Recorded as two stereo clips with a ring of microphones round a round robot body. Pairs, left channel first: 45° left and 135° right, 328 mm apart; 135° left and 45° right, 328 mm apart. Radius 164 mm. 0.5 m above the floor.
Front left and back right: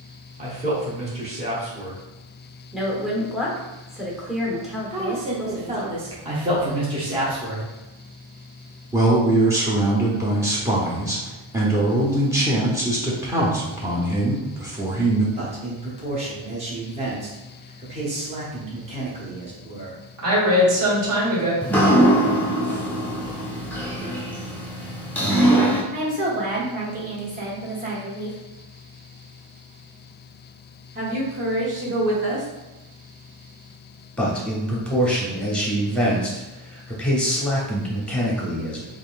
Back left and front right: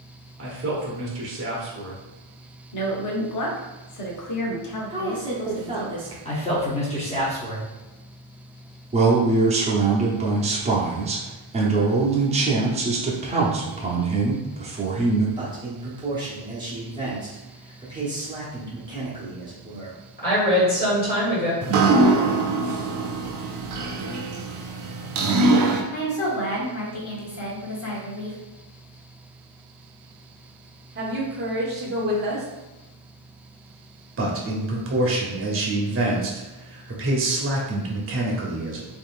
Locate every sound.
0.4 s a man speaking: 75° right, 1.3 m
2.7 s a woman speaking: 135° left, 1.0 m
4.9 s a woman speaking: 90° right, 0.7 m
6.2 s a man speaking: 175° left, 0.9 m
8.9 s a man speaking: 70° right, 0.7 m
15.4 s a man speaking: 100° right, 1.0 m
20.2 s a woman speaking: 170° right, 1.6 m
21.6 s dripping: 40° right, 0.6 m
25.9 s a woman speaking: 165° left, 1.3 m
30.9 s a woman speaking: 95° right, 1.2 m
34.2 s a man speaking: 40° right, 0.9 m